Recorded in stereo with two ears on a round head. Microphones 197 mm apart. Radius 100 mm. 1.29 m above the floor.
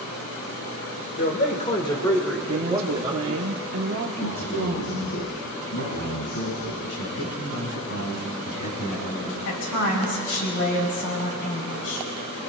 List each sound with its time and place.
1.2 s a man speaking: 45° left (ahead or behind), 1.8 m; by 3.4 s 30° right (ahead or behind), 2 m
2.5 s a woman speaking: 60° right (ahead or behind), 1.1 m
4.2 s a man speaking: 75° left (ahead or behind), 6 m
6.8 s a man speaking: 80° left, 5 m
9.4 s a woman speaking: 85° left, 5 m